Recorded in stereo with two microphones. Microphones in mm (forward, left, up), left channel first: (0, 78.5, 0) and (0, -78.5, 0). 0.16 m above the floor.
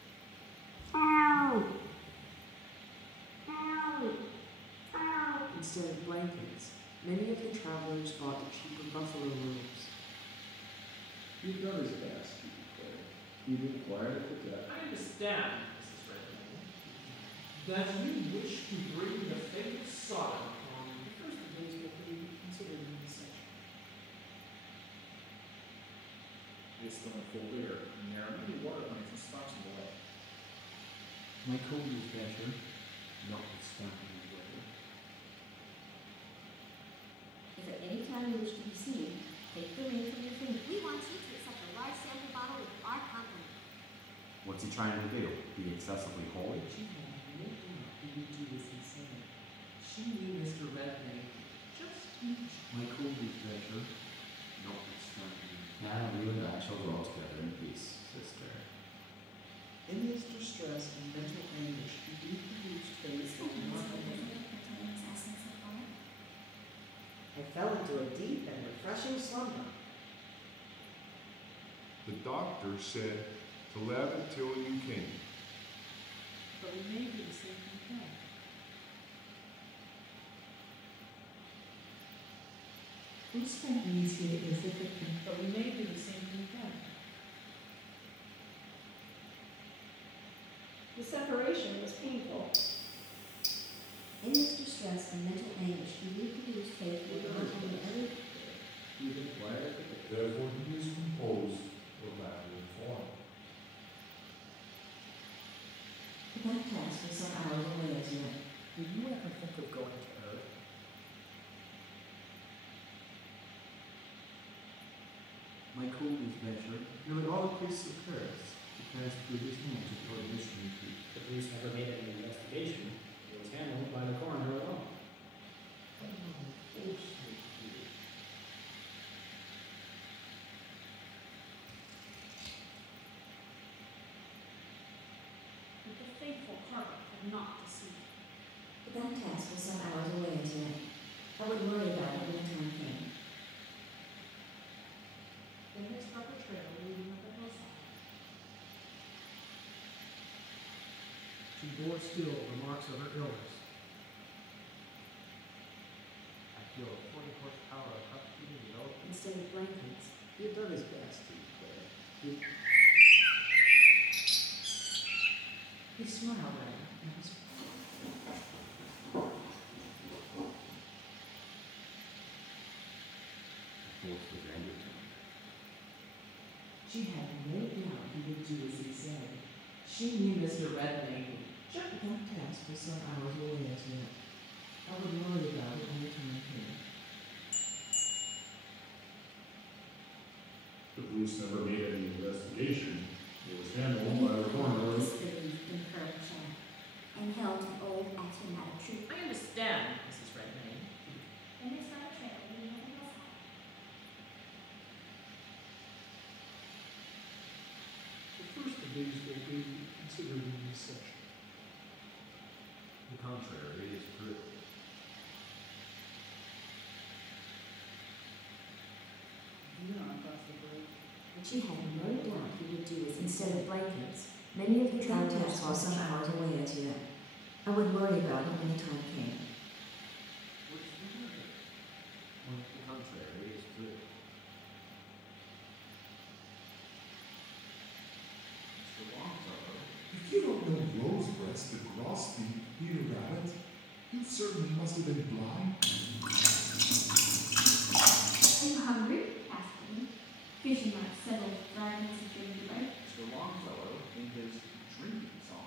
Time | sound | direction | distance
0.8 | a cat meowing | 40° left (ahead or behind) | 0.7 m
5.5 | a woman speaking | 25° left (ahead or behind) | 1.2 m
11.4 | a man speaking | 60° right (ahead or behind) | 3.5 m
14.7 | a woman speaking | 55° right (ahead or behind) | 3 m
21.1 | a man speaking | 35° right (ahead or behind) | 2 m
26.8 | a man speaking | 35° right (ahead or behind) | 1.9 m
31.4 | a man speaking | 55° left (ahead or behind) | 2 m
37.6 | a woman speaking | 10° right (ahead or behind) | 1.3 m
40.6 | a woman speaking | 15° right (ahead or behind) | 1.1 m
44.5 | a man speaking | 25° right (ahead or behind) | 1.1 m
46.7 | a woman speaking | 35° right (ahead or behind) | 1.8 m
52.7 | a man speaking | 5° left (ahead or behind) | 1.3 m
55.8 | a man speaking | 30° left (ahead or behind) | 1.6 m
59.9 | a woman speaking | 55° right (ahead or behind) | 1.8 m
63.1 | a woman speaking | 5° right (ahead or behind) | 1.7 m
67.3 | a man speaking | 60° right (ahead or behind) | 2.5 m
72.1 | a man speaking | centre (ahead or behind) | 1.1 m
76.6 | a woman speaking | 15° right (ahead or behind) | 1.7 m
83.3 | a woman speaking | 35° right (ahead or behind) | 1.8 m
85.2 | a woman speaking | 10° right (ahead or behind) | 2.5 m
91.0 | a woman speaking | 45° right (ahead or behind) | 3 m
92.5 | ticking | 20° left (ahead or behind) | 1.1 m
94.2 | a woman speaking | 40° right (ahead or behind) | 1.4 m
97.0 | a man speaking | 30° right (ahead or behind) | 1.4 m
100.1 | a man speaking | 25° left (ahead or behind) | 4 m
106.3 | a woman speaking | 10° right (ahead or behind) | 1.6 m
108.8 | a man speaking | 30° right (ahead or behind) | 1.1 m
115.7 | a man speaking | 15° right (ahead or behind) | 1.0 m
117.0 | a man speaking | 25° right (ahead or behind) | 1.6 m
121.2 | a man speaking | 50° right (ahead or behind) | 2 m
126.0 | a man speaking | 10° right (ahead or behind) | 2.5 m
131.7 | scissors | 55° right (ahead or behind) | 2.5 m
135.8 | a woman speaking | 45° right (ahead or behind) | 1.7 m
138.9 | a woman speaking | 70° right (ahead or behind) | 3.5 m
145.7 | a woman speaking | 25° right (ahead or behind) | 1.3 m
151.6 | a man speaking | 15° left (ahead or behind) | 1.6 m
156.5 | a man speaking | 10° left (ahead or behind) | 1.3 m
159.0 | a woman speaking | 35° left (ahead or behind) | 1.6 m
160.4 | a man speaking | 25° left (ahead or behind) | 1.2 m
162.4 | a bird | 5° right (ahead or behind) | 0.8 m
166.0 | a woman speaking | 50° right (ahead or behind) | 3 m
167.5 | running footsteps | 30° right (ahead or behind) | 4 m
173.8 | a man speaking | 5° right (ahead or behind) | 1.3 m
176.9 | a woman speaking | 50° right (ahead or behind) | 3 m
181.9 | a woman speaking | 50° left (ahead or behind) | 2.5 m
187.5 | a bell | 50° left (ahead or behind) | 0.7 m
191.0 | a man speaking | 50° right (ahead or behind) | 2.5 m
194.0 | a woman speaking | 15° left (ahead or behind) | 2 m
199.1 | a woman speaking | centre (ahead or behind) | 2 m
201.6 | a woman speaking | 10° left (ahead or behind) | 2 m
208.4 | a man speaking | 55° right (ahead or behind) | 3 m
213.1 | a man speaking | 10° right (ahead or behind) | 1.5 m
219.6 | a woman speaking | 70° right (ahead or behind) | 3.5 m
221.4 | a woman speaking | 25° left (ahead or behind) | 1.1 m
223.2 | a woman speaking | 15° left (ahead or behind) | 1.3 m
225.0 | a woman speaking | 25° right (ahead or behind) | 2 m
230.7 | a man speaking | 55° right (ahead or behind) | 2.5 m
232.7 | a man speaking | 35° right (ahead or behind) | 1.2 m
238.8 | a man speaking | 10° left (ahead or behind) | 3 m
240.1 | a man speaking | 45° right (ahead or behind) | 2.5 m
245.8 | a splash | 20° left (ahead or behind) | 1.0 m
248.6 | a woman speaking | 15° left (ahead or behind) | 1.9 m
253.0 | a man speaking | 10° right (ahead or behind) | 4 m